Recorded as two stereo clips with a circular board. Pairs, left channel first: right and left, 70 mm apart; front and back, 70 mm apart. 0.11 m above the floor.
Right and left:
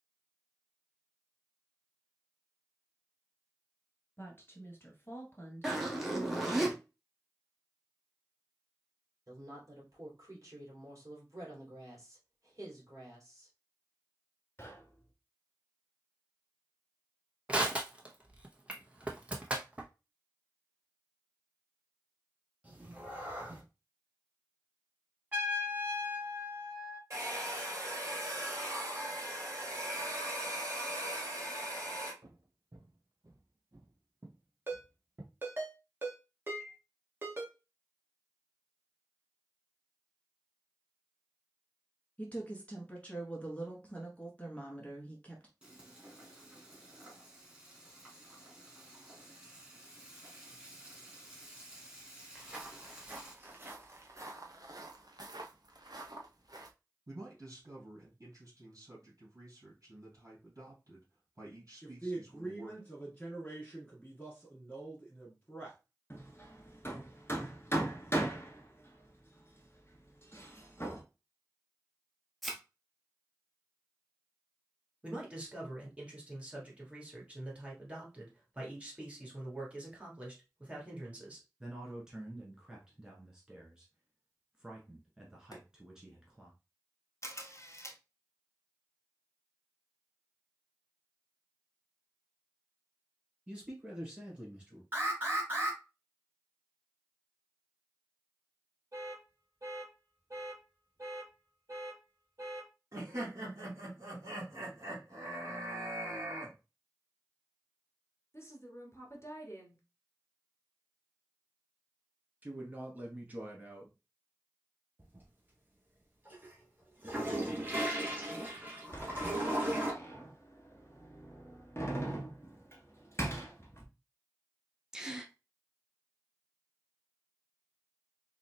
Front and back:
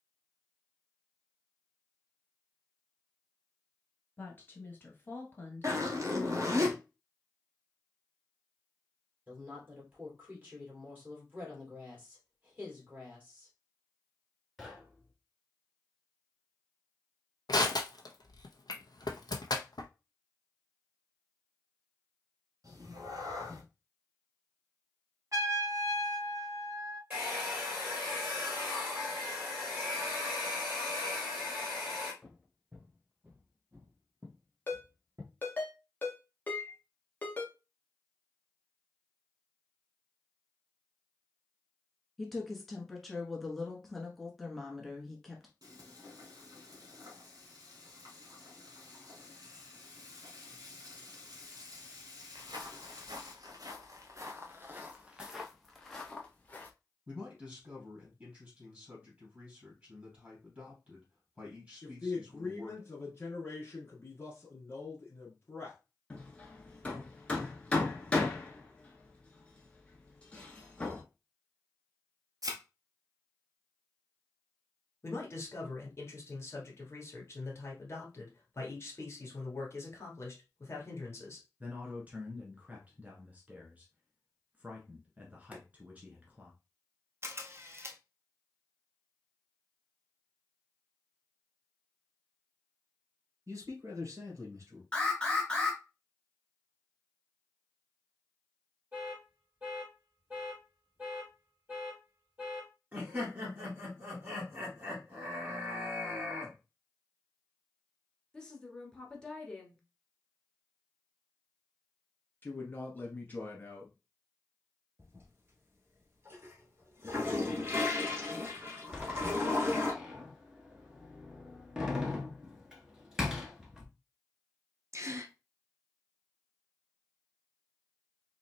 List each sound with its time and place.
4.2 s a woman speaking: 50° right, 1.5 m
5.6 s a zipper: 175° left, 1.2 m
9.3 s a woman speaking: 120° left, 3 m
14.6 s knocking: 95° right, 1.2 m
17.5 s crushing: 15° left, 0.8 m
22.6 s a cat meowing: 155° left, 1.3 m
25.3 s a trumpet: 150° left, 2 m
27.1 s a hair dryer: 120° left, 3 m
32.2 s footsteps: 90° left, 1.2 m; by 35.3 s 150° left, 2.0 m
34.7 s a ringtone: 50° left, 1.3 m
36.5 s a microwave: 40° left, 1.0 m
42.2 s a woman speaking: 90° right, 1.3 m
45.6 s frying: 160° left, 2.5 m
52.4 s footsteps: 165° left, 1.6 m; by 56.7 s 65° left, 1.4 m
57.1 s a man speaking: 115° left, 3 m
61.8 s a man speaking: 30° right, 1.2 m
66.1 s hammering: 65° right, 1.0 m
72.4 s a thud: straight behind, 1.0 m
75.0 s a man speaking: 25° left, 1.7 m
81.6 s a man speaking: 155° left, 1.1 m
85.5 s boiling: 110° right, 1.0 m
87.2 s a camera shutter: 130° right, 0.7 m
93.5 s a man speaking: 155° left, 2.5 m
94.9 s an alarm: 65° left, 1.9 m
98.9 s an alarm: 120° left, 3 m
102.9 s laughter: 120° left, 2.5 m
108.3 s a woman speaking: 75° right, 1.4 m
112.4 s a man speaking: 40° left, 1.2 m
115.0 s a toilet flushing: 140° left, 1.3 m
118.9 s a door slam: 105° right, 1.1 m
124.9 s a gasp: 165° left, 0.6 m